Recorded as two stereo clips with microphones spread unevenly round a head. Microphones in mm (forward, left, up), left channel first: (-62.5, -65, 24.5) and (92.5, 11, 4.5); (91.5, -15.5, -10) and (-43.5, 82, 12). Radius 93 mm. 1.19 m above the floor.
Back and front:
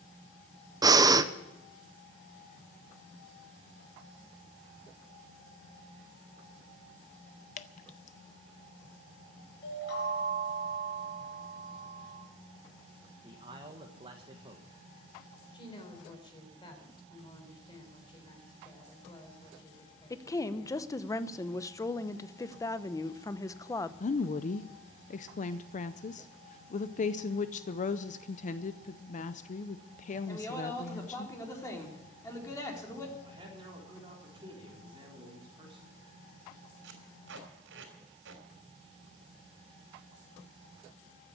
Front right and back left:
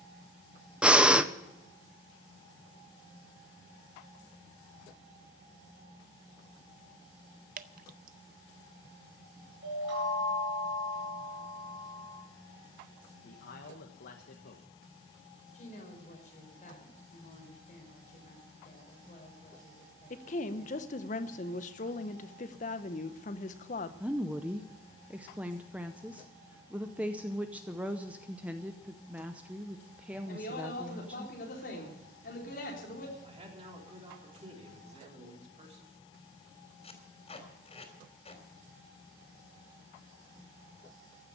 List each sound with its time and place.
0.8 s breathing: 55° left, 0.7 m
7.6 s dripping: 165° left, 0.5 m
9.6 s a chime: 170° left, 5.5 m
13.2 s a man speaking: 30° right, 1.4 m
15.5 s a woman speaking: 90° right, 4 m
20.1 s a woman speaking: 80° right, 0.8 m
24.0 s a woman speaking: 130° right, 0.6 m
30.3 s a man speaking: 80° right, 4 m
33.2 s a man speaking: 90° left, 4 m
36.8 s tape being pulled: 20° left, 3.5 m